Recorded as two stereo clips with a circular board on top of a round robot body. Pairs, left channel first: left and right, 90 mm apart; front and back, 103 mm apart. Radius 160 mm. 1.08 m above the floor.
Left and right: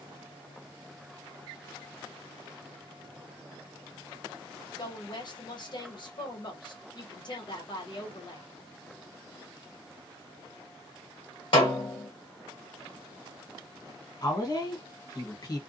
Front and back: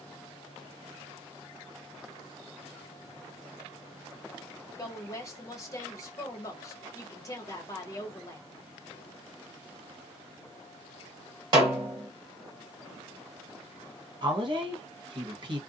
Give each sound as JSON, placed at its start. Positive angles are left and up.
{"t": 4.7, "sound": "a woman speaking", "azimuth_deg": 60, "distance_m": 1.4}
{"t": 11.5, "sound": "a snare drum", "azimuth_deg": 130, "distance_m": 1.4}
{"t": 14.2, "sound": "a woman speaking", "azimuth_deg": 135, "distance_m": 1.4}